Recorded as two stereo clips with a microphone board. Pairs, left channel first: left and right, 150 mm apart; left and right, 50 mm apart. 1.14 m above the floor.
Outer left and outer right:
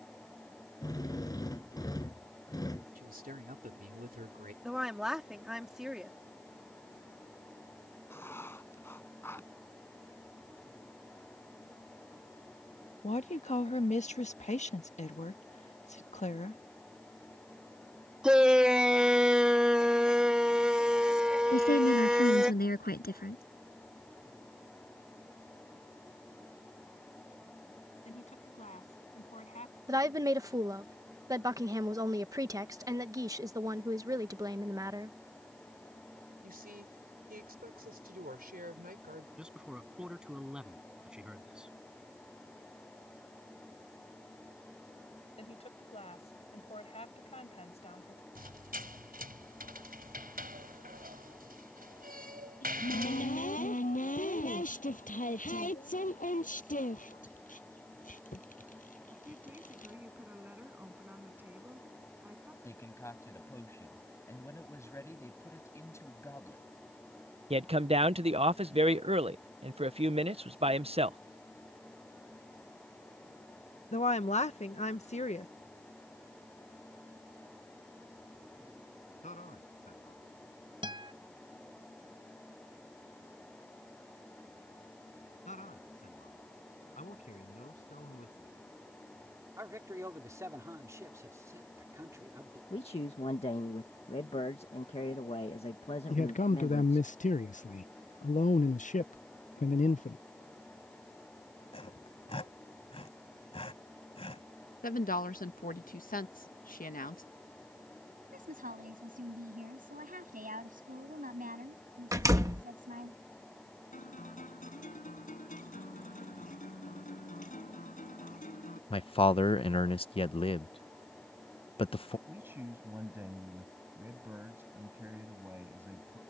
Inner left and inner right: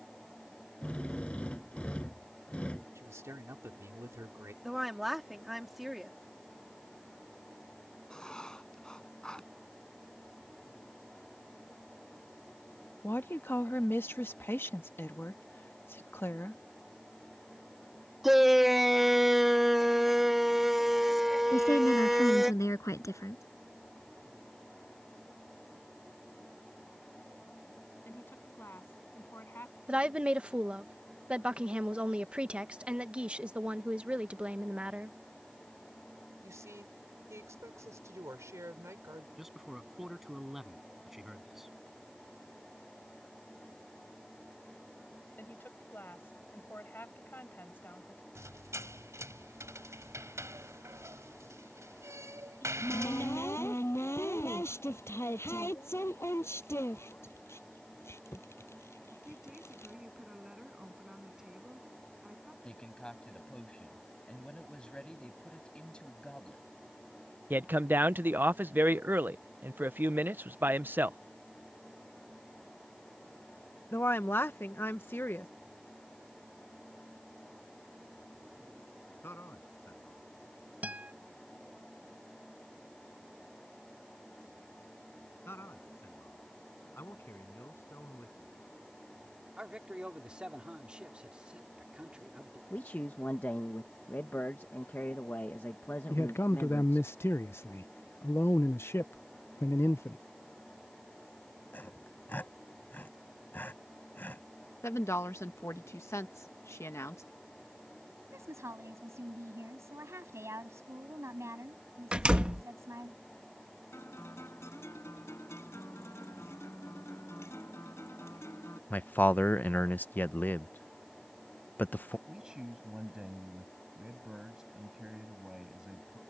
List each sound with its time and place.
0.8 s a drill: 25° left (ahead or behind)
3.0 s a man speaking: 65° right (ahead or behind)
4.6 s a woman speaking: 5° right (ahead or behind)
8.1 s writing: 15° left (ahead or behind)
13.0 s a woman speaking: 50° left (ahead or behind)
18.2 s a shout: 5° right (ahead or behind)
21.5 s a woman speaking: 85° left
28.1 s a woman speaking: 50° left (ahead or behind)
29.9 s a woman speaking: 25° right (ahead or behind)
36.4 s a woman speaking: 80° right
39.4 s a man speaking: 5° right (ahead or behind)
45.4 s a woman speaking: 45° left (ahead or behind)
48.4 s a squeak: 75° right (ahead or behind)
52.6 s a cupboard door: 60° left (ahead or behind)
59.1 s a woman speaking: 10° right (ahead or behind)
62.6 s a man speaking: 15° left (ahead or behind)
67.5 s a man speaking: 40° right (ahead or behind)
73.9 s a woman speaking: 50° left (ahead or behind)
79.2 s a man speaking: 55° left (ahead or behind)
80.8 s a guitar: 30° right (ahead or behind)
85.5 s a man speaking: 55° left (ahead or behind)
89.6 s a man speaking: 20° right (ahead or behind)
92.7 s a man speaking: 40° left (ahead or behind)
96.1 s a man speaking: 55° left (ahead or behind)
101.7 s sawing: 40° left (ahead or behind)
104.8 s a woman speaking: 70° left (ahead or behind)
108.3 s a woman speaking: 65° right (ahead or behind)
112.1 s a door slam: 20° right (ahead or behind)
113.9 s a guitar: 60° left (ahead or behind)
118.9 s a man speaking: 40° left (ahead or behind)
122.3 s a man speaking: 15° right (ahead or behind)